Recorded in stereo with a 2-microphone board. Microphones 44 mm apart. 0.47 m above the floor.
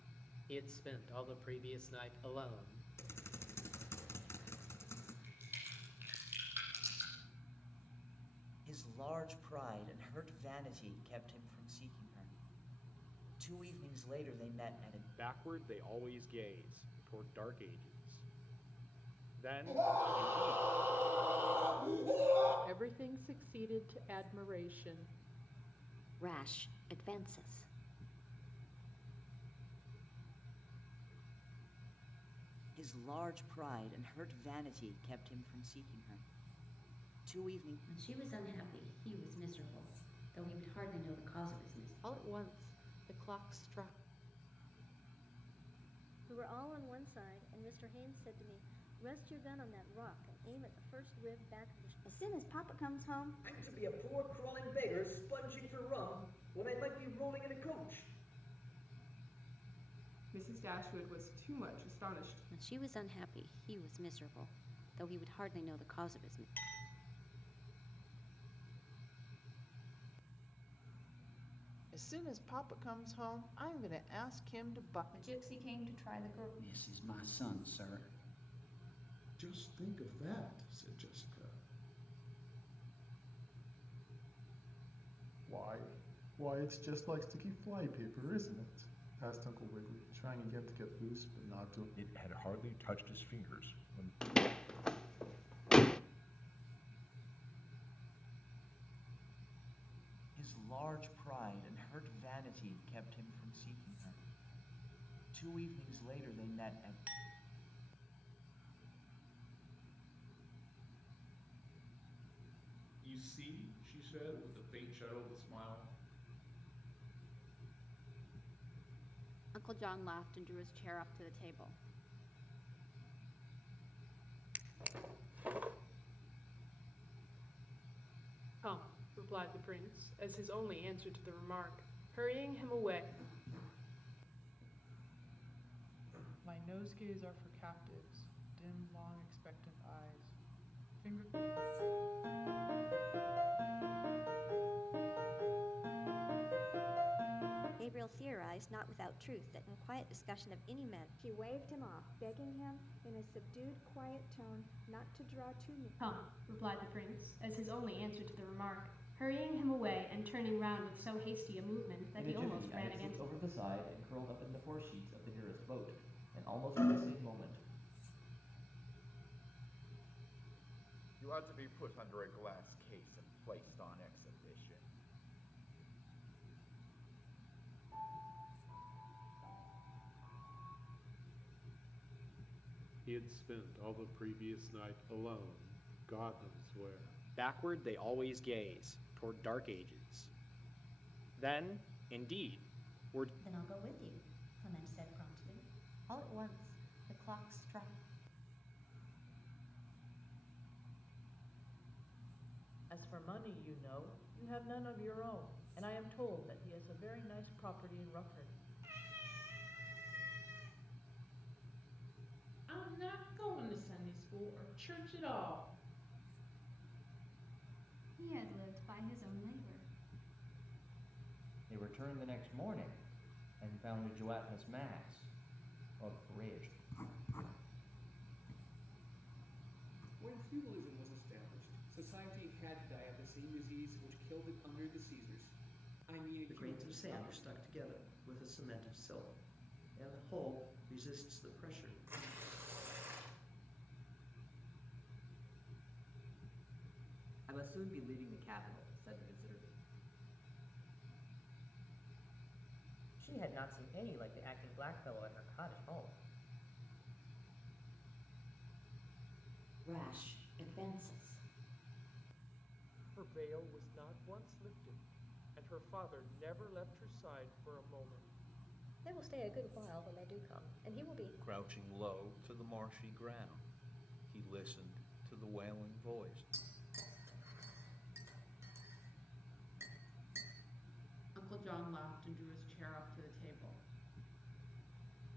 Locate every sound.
0.5 s a man speaking: 20° left (ahead or behind), 1.9 m
3.0 s typing on a keyboard: 80° left, 3.5 m
5.2 s a crack: 55° right (ahead or behind), 8 m
8.7 s a man speaking: 15° right (ahead or behind), 2.5 m
15.2 s a man speaking: 35° right (ahead or behind), 1.0 m
19.7 s a scream: 80° right, 9.5 m
22.6 s a woman speaking: 40° right (ahead or behind), 1.2 m
26.2 s a woman speaking: 25° left (ahead or behind), 1.1 m
32.8 s a man speaking: 15° right (ahead or behind), 1.1 m
37.9 s a woman speaking: 15° left (ahead or behind), 7.5 m
42.0 s a woman speaking: 5° right (ahead or behind), 1.3 m
46.3 s a woman speaking: 35° right (ahead or behind), 1.1 m
52.0 s a woman speaking: 40° left (ahead or behind), 1.2 m
53.4 s a man speaking: 50° left (ahead or behind), 7.5 m
60.3 s a woman speaking: 65° right (ahead or behind), 4 m
62.5 s a woman speaking: 10° left (ahead or behind), 0.7 m
66.6 s a clink: 45° left (ahead or behind), 8 m
71.9 s a woman speaking: 5° left (ahead or behind), 1.1 m
75.1 s a woman speaking: 5° right (ahead or behind), 4 m
76.6 s a man speaking: 35° left (ahead or behind), 3 m
79.4 s a man speaking: 15° right (ahead or behind), 5.5 m
85.5 s a man speaking: 70° right (ahead or behind), 2.5 m
92.0 s a man speaking: 50° left (ahead or behind), 1.9 m
94.2 s a door slam: 15° left (ahead or behind), 0.5 m
100.4 s a man speaking: 30° left (ahead or behind), 2.5 m
107.1 s a clink: 30° right (ahead or behind), 2 m
113.0 s a man speaking: 15° right (ahead or behind), 8.5 m
119.5 s a woman speaking: 25° left (ahead or behind), 0.8 m
124.5 s a drawer: 40° right (ahead or behind), 1.0 m
128.6 s a woman speaking: 35° right (ahead or behind), 1.9 m
133.1 s writing: 80° right, 8.5 m
136.4 s a woman speaking: 25° right (ahead or behind), 2 m
141.3 s a piano: 60° right (ahead or behind), 4.5 m
147.8 s a woman speaking: centre (ahead or behind), 0.9 m
151.2 s a woman speaking: 15° left (ahead or behind), 1.1 m
156.0 s a woman speaking: 40° right (ahead or behind), 3 m
162.2 s a man speaking: 65° right (ahead or behind), 3 m
166.8 s hammering: 75° left (ahead or behind), 1.0 m
171.2 s a man speaking: 45° left (ahead or behind), 1.8 m
177.9 s a piano: 55° right (ahead or behind), 10 m
183.1 s a man speaking: 30° right (ahead or behind), 1.3 m
187.4 s a man speaking: 10° right (ahead or behind), 0.7 m
193.4 s a woman speaking: 15° left (ahead or behind), 3 m
196.1 s a woman speaking: 70° right (ahead or behind), 2.5 m
202.9 s a woman speaking: 40° left (ahead or behind), 2.5 m
208.8 s a cat meowing: 85° right, 4 m
212.7 s a woman speaking: 10° right (ahead or behind), 8.5 m
218.2 s a woman speaking: 75° right (ahead or behind), 5 m
221.7 s a man speaking: 25° right (ahead or behind), 2.5 m
226.8 s writing: 65° left (ahead or behind), 5.5 m
230.2 s a man speaking: 75° right (ahead or behind), 10 m
236.5 s a man speaking: 15° right (ahead or behind), 6 m
242.1 s tearing paper: 60° right (ahead or behind), 9.5 m
247.5 s a man speaking: 50° right (ahead or behind), 5 m
253.2 s a man speaking: 70° left (ahead or behind), 2 m
259.9 s a woman speaking: 40° right (ahead or behind), 9.5 m
263.2 s a woman speaking: 10° right (ahead or behind), 1.9 m
269.1 s a woman speaking: 15° right (ahead or behind), 2 m
271.4 s a man speaking: 25° right (ahead or behind), 1.6 m
276.5 s tapping: 80° right, 3.5 m
281.4 s a woman speaking: 15° left (ahead or behind), 6.5 m